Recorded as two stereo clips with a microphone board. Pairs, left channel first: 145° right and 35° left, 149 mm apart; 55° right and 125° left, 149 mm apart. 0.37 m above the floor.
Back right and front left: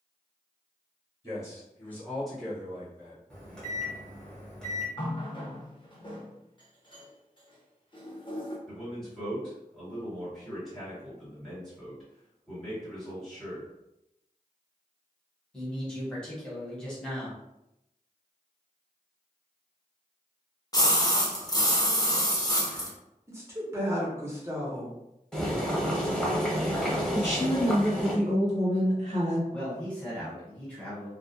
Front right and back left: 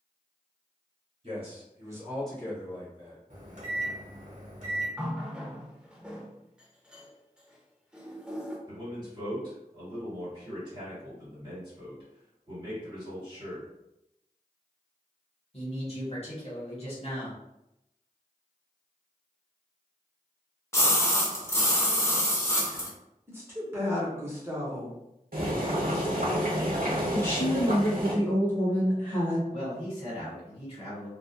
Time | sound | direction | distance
1.2 | a man speaking | 150° left | 1.4 m
3.3 | a microwave | 130° left | 0.9 m
5.0 | a running tap | 155° right | 0.6 m
8.7 | a man speaking | 130° left | 1.6 m
15.5 | a man speaking | 65° right | 1.2 m
20.7 | a splash | 110° right | 0.6 m
23.3 | a woman speaking | 75° left | 0.9 m
25.3 | boiling | 130° left | 0.8 m
27.1 | a woman speaking | 15° left | 1.4 m
29.5 | a man speaking | 70° right | 1.6 m